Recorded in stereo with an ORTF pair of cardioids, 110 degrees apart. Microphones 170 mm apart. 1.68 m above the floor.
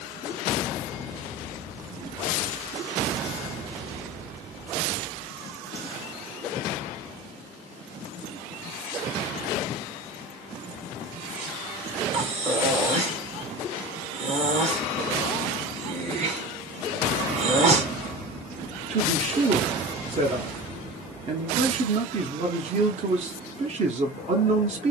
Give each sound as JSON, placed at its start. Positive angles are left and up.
{"t": 12.1, "sound": "breathing", "azimuth_deg": -40, "distance_m": 1.4}
{"t": 18.9, "sound": "a man speaking", "azimuth_deg": -45, "distance_m": 0.9}